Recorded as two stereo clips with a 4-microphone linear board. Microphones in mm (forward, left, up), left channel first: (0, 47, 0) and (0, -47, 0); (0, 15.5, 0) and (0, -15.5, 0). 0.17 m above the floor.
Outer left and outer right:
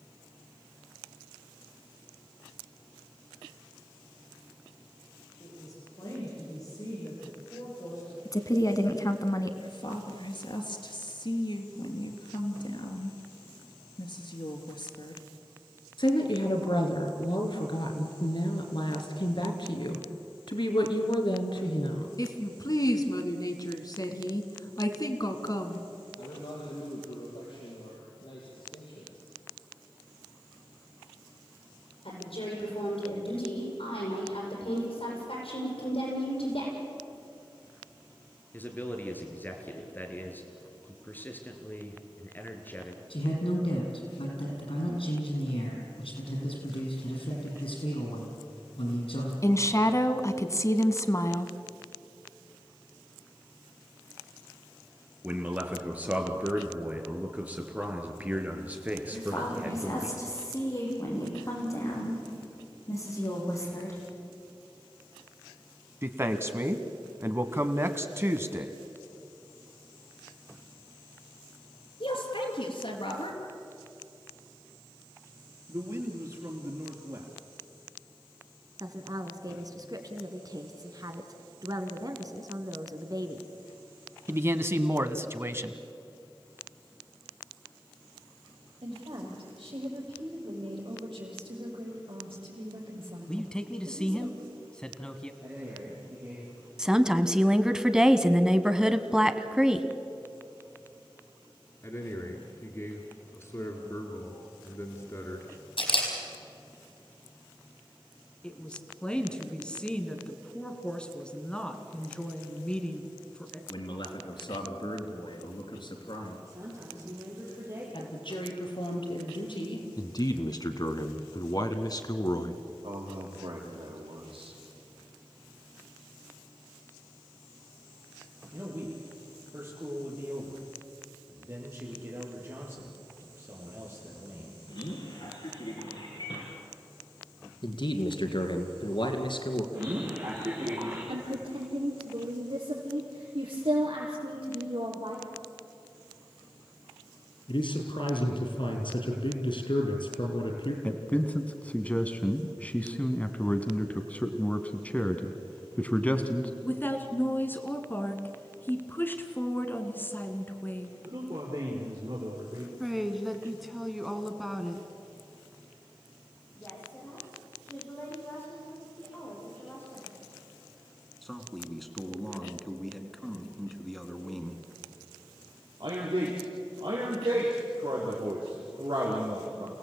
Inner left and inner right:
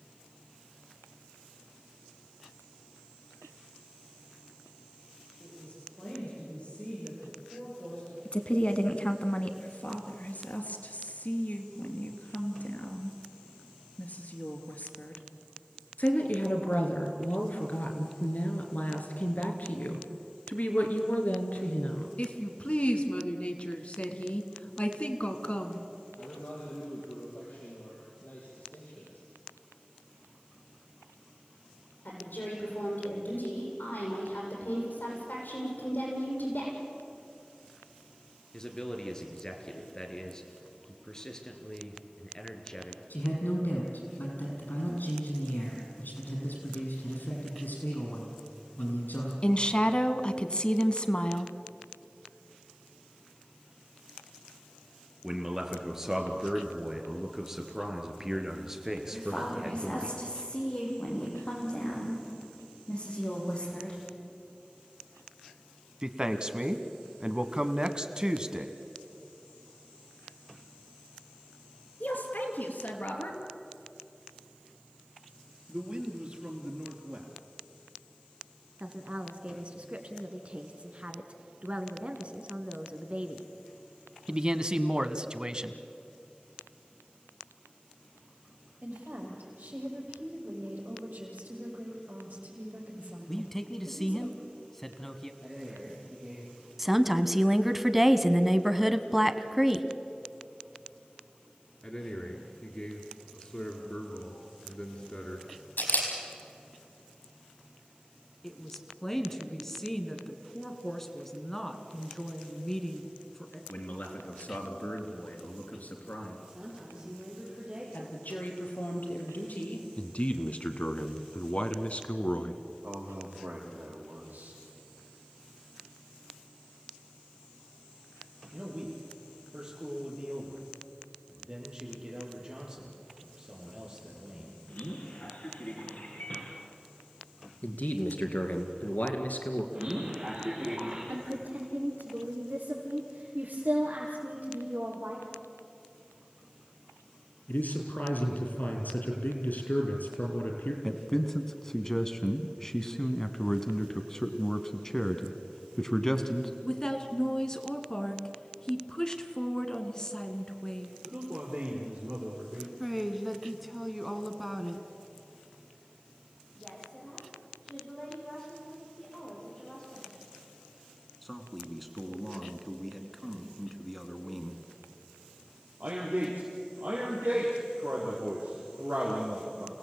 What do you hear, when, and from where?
5.4 s a woman speaking: 40° left (ahead or behind), 9 m
8.2 s a woman speaking: 40° left (ahead or behind), 1.4 m
9.6 s a woman speaking: 60° left (ahead or behind), 2.5 m
16.0 s a woman speaking: 60° left (ahead or behind), 3 m
22.2 s a woman speaking: 45° left (ahead or behind), 2 m
26.2 s a man speaking: 70° left (ahead or behind), 5 m
32.0 s a woman speaking: 80° left, 9.5 m
38.5 s a man speaking: 20° left (ahead or behind), 3 m
43.1 s a man speaking: 80° left, 7 m
49.4 s a woman speaking: 35° left (ahead or behind), 1.2 m
55.2 s a man speaking: 15° right (ahead or behind), 3 m
59.1 s a woman speaking: 35° left (ahead or behind), 8 m
66.0 s a man speaking: 25° right (ahead or behind), 1.3 m
72.0 s a woman speaking: 70° left (ahead or behind), 4 m
75.7 s a man speaking: 40° right (ahead or behind), 2.5 m
78.8 s a woman speaking: 40° right (ahead or behind), 1.9 m
84.3 s a man speaking: 25° right (ahead or behind), 1.1 m
88.8 s a woman speaking: 70° right (ahead or behind), 6.5 m
93.3 s a man speaking: 10° left (ahead or behind), 1.2 m
95.4 s a man speaking: 25° right (ahead or behind), 6.5 m
96.8 s a woman speaking: 5° right (ahead or behind), 1.0 m
101.8 s a man speaking: 35° left (ahead or behind), 2.5 m
105.8 s a camera shutter: 75° left (ahead or behind), 5 m
108.4 s a woman speaking: 10° left (ahead or behind), 2 m
113.7 s a man speaking: 60° left (ahead or behind), 3.5 m
116.5 s a woman speaking: 30° right (ahead or behind), 6 m
117.9 s a woman speaking: 60° left (ahead or behind), 4.5 m
120.0 s a man speaking: 45° left (ahead or behind), 1.5 m
122.8 s a man speaking: 75° right (ahead or behind), 5.5 m
128.5 s a man speaking: 25° right (ahead or behind), 6 m
134.7 s a man speaking: 65° left (ahead or behind), 3.5 m
137.6 s a man speaking: 60° left (ahead or behind), 2.5 m
139.7 s a man speaking: 45° right (ahead or behind), 8 m
141.1 s a woman speaking: 70° right (ahead or behind), 4 m
147.5 s a man speaking: 65° left (ahead or behind), 4.5 m
150.8 s a man speaking: 15° left (ahead or behind), 1.3 m
156.6 s a woman speaking: 20° left (ahead or behind), 1.9 m
161.0 s a man speaking: 45° right (ahead or behind), 3.5 m
162.8 s a woman speaking: centre (ahead or behind), 1.3 m
166.6 s a woman speaking: 20° left (ahead or behind), 10 m
171.2 s a man speaking: centre (ahead or behind), 2.0 m
175.8 s a man speaking: 55° right (ahead or behind), 4.5 m